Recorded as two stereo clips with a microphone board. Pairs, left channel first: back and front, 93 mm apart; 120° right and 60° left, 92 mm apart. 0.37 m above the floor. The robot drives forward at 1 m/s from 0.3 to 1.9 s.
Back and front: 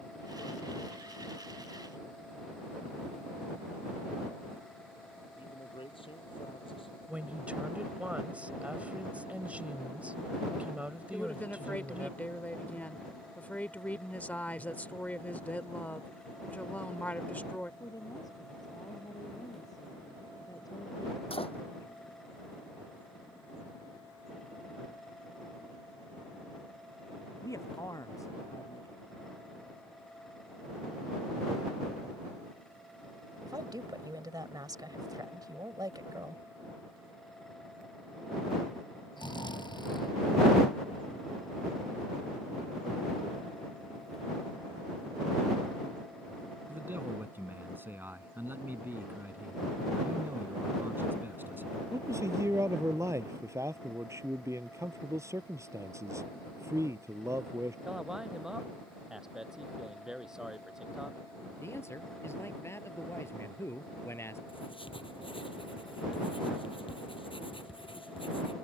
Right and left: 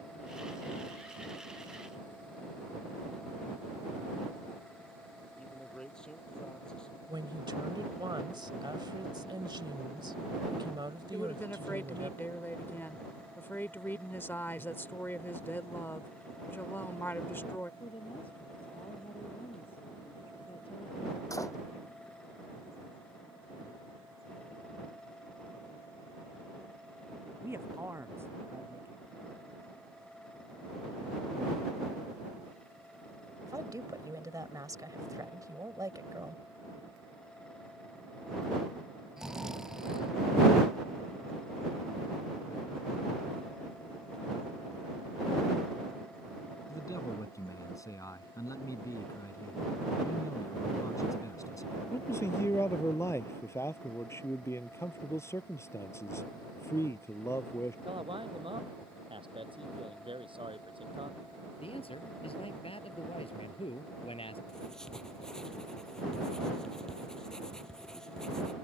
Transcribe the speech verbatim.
When he turned it once, Alfred's and Jean's came out of the He would have been afraid to meet Déroulède again, afraid to read in his eyes that story of his dead love, which alone might have destroyed. We have arms. If I do put you into that mask I have threatened, you won't like it, girl. The devil with you, man, say I, and let me be, cried he. You know your own conscience best, I said. What was a year out of her life, if afterward she would be in comfortable circumstances, free to love with... Shall I line him up? Asked Betsy, feeling very sorry for TikTok. The answer is like that of the wise man who, when asked...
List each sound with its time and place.
5.4 s a man speaking: 160° left
7.1 s a woman speaking: 70° left
11.1 s a woman speaking: 135° right
17.8 s a woman speaking: 135° right
21.3 s a door slam: 175° right
27.4 s a man speaking: 125° left
33.4 s a woman speaking: 25° left
39.2 s snoring: 145° left
46.7 s a man speaking: 70° right
51.9 s a man speaking: 60° right
57.9 s a man speaking: 80° left
61.6 s a man speaking: 120° right
64.5 s writing: 155° left